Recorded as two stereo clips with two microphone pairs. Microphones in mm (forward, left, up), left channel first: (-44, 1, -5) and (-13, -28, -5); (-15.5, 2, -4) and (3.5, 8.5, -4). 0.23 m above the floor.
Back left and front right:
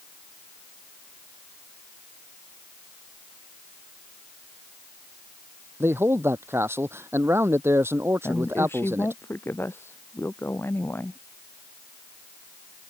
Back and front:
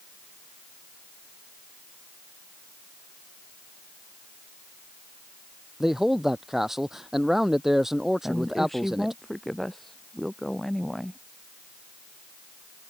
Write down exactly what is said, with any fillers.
They hold that castle, and round it there's an orchard and with apples in it. If she won't forgive us, we'll go anyway.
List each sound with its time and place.
5.8 s a man speaking: 55° right
8.2 s a woman speaking: 115° left